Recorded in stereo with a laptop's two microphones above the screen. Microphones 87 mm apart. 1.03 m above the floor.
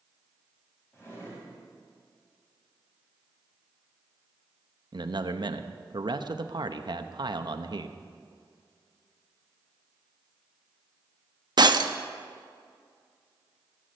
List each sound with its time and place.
0.9 s a drawer: 30° left (ahead or behind), 3.5 m
4.9 s a man speaking: 55° right (ahead or behind), 0.9 m
11.6 s breaking glass: 55° right (ahead or behind), 0.8 m